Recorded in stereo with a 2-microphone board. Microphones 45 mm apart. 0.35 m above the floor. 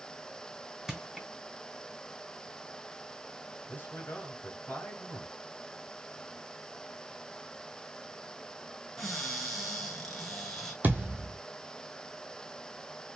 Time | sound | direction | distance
0.9 | crushing | 10° right (ahead or behind) | 1.7 m
3.7 | a man speaking | 55° left (ahead or behind) | 2.5 m
9.0 | a cupboard door | 5° left (ahead or behind) | 2.5 m
10.8 | a thud | 40° right (ahead or behind) | 1.4 m